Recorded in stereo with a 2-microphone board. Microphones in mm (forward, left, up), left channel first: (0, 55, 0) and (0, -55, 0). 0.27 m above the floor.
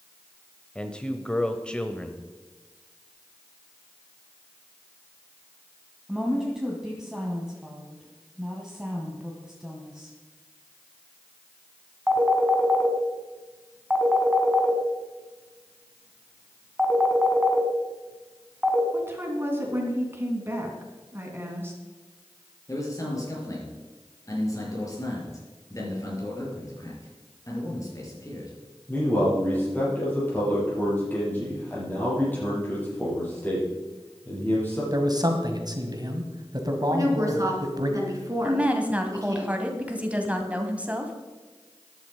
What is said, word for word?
and two girl children. A moment or two of deep silence followed. Not a sound broke the stillness. What time was it when he came back? I asked. There was a sound of scuffling. An inside door slammed. Then the front door opened a crack, and a woman's face appeared. Meanwhile, the respect of the public towards Genji had now returned to its former state, and he himself... There was something, it seemed to him, that the wrong no worse off would bring... than before. A man is not cold-hearted because he does not know himself.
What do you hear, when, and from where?
0.8 s a man speaking: 10° left (ahead or behind), 0.9 m
6.1 s a woman speaking: 5° right (ahead or behind), 1.9 m
12.1 s a phone ringing: 10° right (ahead or behind), 1.8 m
18.9 s a woman speaking: 20° right (ahead or behind), 3.5 m
22.7 s a man speaking: 30° left (ahead or behind), 5 m
28.9 s a man speaking: 15° left (ahead or behind), 7.5 m
34.9 s a man speaking: 40° right (ahead or behind), 1.8 m
36.9 s a woman speaking: 35° right (ahead or behind), 3.5 m
38.4 s a woman speaking: 15° right (ahead or behind), 2.0 m